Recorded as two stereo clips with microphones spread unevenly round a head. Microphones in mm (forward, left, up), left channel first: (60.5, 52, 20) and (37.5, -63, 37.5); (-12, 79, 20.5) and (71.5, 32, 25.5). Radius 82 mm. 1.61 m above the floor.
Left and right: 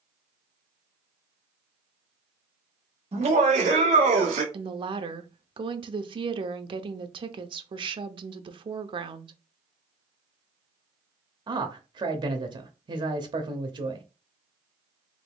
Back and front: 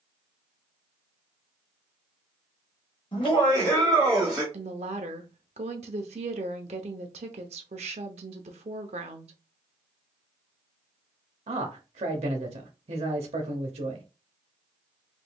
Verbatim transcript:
Why, hello there. In the latter, going to the theater and getting the tickets were shoved into the foreground. "Ah!" cried Benedetto, his eyes sparkling with joy.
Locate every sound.
3.1 s laughter: 155° right, 0.9 m; by 4.4 s 115° right, 1.1 m
4.5 s a woman speaking: 60° right, 0.6 m
11.5 s a man speaking: 50° right, 0.7 m